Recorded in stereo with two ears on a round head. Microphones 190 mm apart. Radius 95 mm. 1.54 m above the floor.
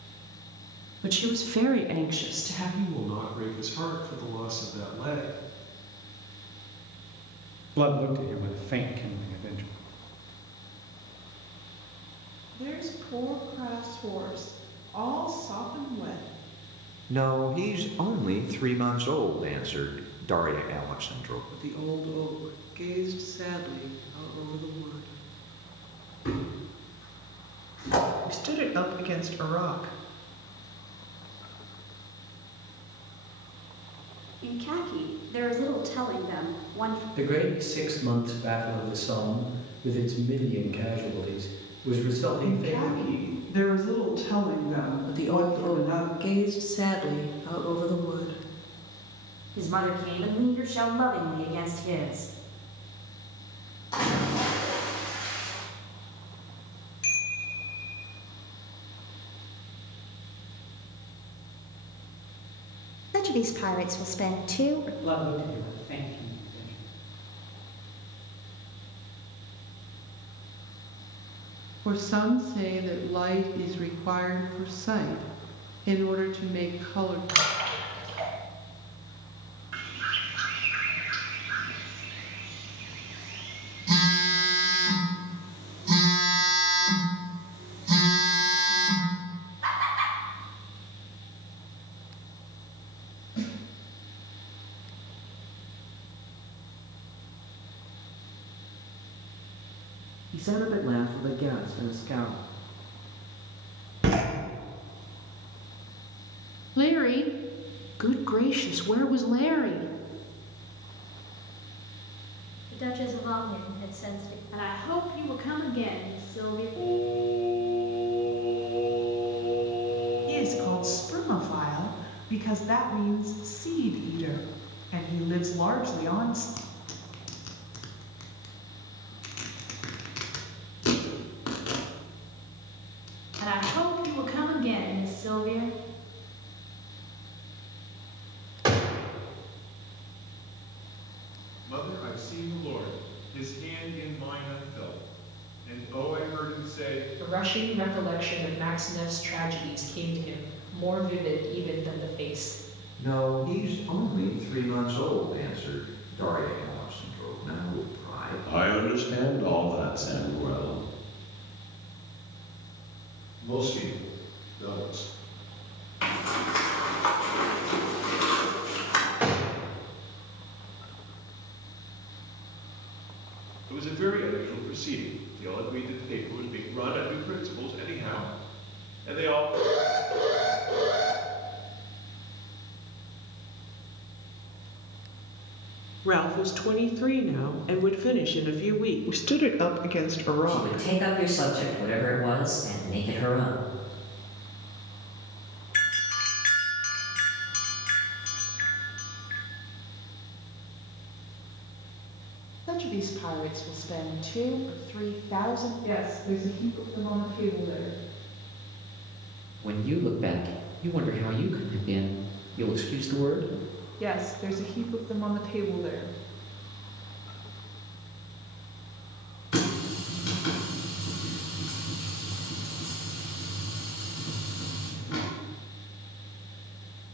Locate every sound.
1.0 s a woman speaking: 65° right (ahead or behind), 1.1 m; by 2.6 s 15° left (ahead or behind), 1.0 m
2.8 s a man speaking: 85° right, 2.5 m
7.8 s a man speaking: 50° right (ahead or behind), 0.8 m
12.6 s a woman speaking: 30° right (ahead or behind), 1.5 m
17.1 s a man speaking: 35° right (ahead or behind), 0.5 m
21.5 s a woman speaking: 55° right (ahead or behind), 1.0 m
26.2 s a thud: 60° left (ahead or behind), 3.5 m
28.2 s a woman speaking: 65° right (ahead or behind), 0.8 m
34.4 s a woman speaking: 65° right (ahead or behind), 1.2 m
37.2 s a man speaking: 50° right (ahead or behind), 1.6 m
42.4 s a woman speaking: 85° left, 2.5 m
45.1 s a woman speaking: 20° left (ahead or behind), 0.9 m
49.6 s a woman speaking: 85° right, 0.7 m
53.9 s a splash: 20° left (ahead or behind), 1.9 m
57.0 s a chime: 60° left (ahead or behind), 1.5 m
63.1 s a woman speaking: 45° left (ahead or behind), 0.6 m
65.0 s a man speaking: 55° left (ahead or behind), 2.5 m
71.8 s a woman speaking: 60° right (ahead or behind), 0.6 m
77.3 s a splash: 50° right (ahead or behind), 3 m
79.7 s a bird: 60° right (ahead or behind), 0.8 m
83.9 s a phone buzzing: 50° right (ahead or behind), 2.5 m
89.6 s laughter: 65° right (ahead or behind), 2 m
93.4 s a snare drum: 65° left (ahead or behind), 2.5 m
100.3 s a man speaking: 75° right (ahead or behind), 0.5 m
104.0 s a door slam: 55° right (ahead or behind), 0.9 m
106.8 s a woman speaking: 65° left (ahead or behind), 0.6 m
112.7 s a woman speaking: 50° left (ahead or behind), 1.2 m
114.5 s a woman speaking: 65° left (ahead or behind), 0.5 m
116.8 s singing: 20° left (ahead or behind), 1.9 m
120.3 s a woman speaking: 65° left (ahead or behind), 1.1 m
126.6 s tearing paper: 80° left, 0.8 m
133.4 s a woman speaking: 80° right, 1.6 m
138.7 s a gunshot: 25° right (ahead or behind), 1.2 m
141.7 s a man speaking: 80° left, 2.5 m
147.2 s a woman speaking: 30° right (ahead or behind), 2 m
153.0 s a man speaking: 85° left, 1.5 m
158.5 s a man speaking: 50° left (ahead or behind), 1.4 m
163.4 s a man speaking: 55° left (ahead or behind), 2.5 m
166.0 s a zipper: 65° left (ahead or behind), 1.7 m
169.2 s a gunshot: 10° right (ahead or behind), 0.9 m
173.7 s a man speaking: 40° right (ahead or behind), 1.5 m
179.5 s an alarm: 75° right (ahead or behind), 2 m
186.1 s a woman speaking: 70° left (ahead or behind), 0.7 m
189.1 s a woman speaking: 30° left (ahead or behind), 0.6 m
190.5 s a man speaking: 45° left (ahead or behind), 1.4 m
195.7 s a doorbell: 40° left (ahead or behind), 0.7 m
202.7 s a woman speaking: 25° left (ahead or behind), 1.0 m
205.8 s a woman speaking: 85° left, 1.7 m
209.6 s a man speaking: 40° right (ahead or behind), 1.1 m
214.0 s a woman speaking: centre (ahead or behind), 0.9 m
219.5 s a running tap: 75° left (ahead or behind), 3 m